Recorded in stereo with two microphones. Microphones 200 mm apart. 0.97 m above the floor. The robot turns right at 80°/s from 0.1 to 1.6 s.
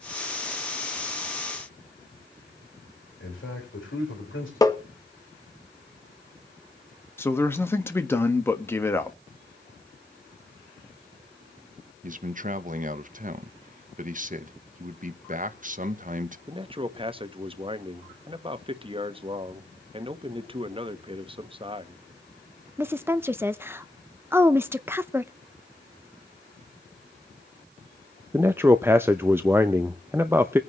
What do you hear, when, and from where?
3.2 s a man speaking: 80° left, 5 m
4.6 s tapping: 15° left (ahead or behind), 1.2 m
7.2 s a man speaking: 10° left (ahead or behind), 1.4 m
12.0 s a man speaking: 40° right (ahead or behind), 1.0 m
16.5 s a man speaking: 25° right (ahead or behind), 1.1 m
22.8 s a woman speaking: 10° right (ahead or behind), 0.6 m
28.3 s a man speaking: 10° right (ahead or behind), 0.6 m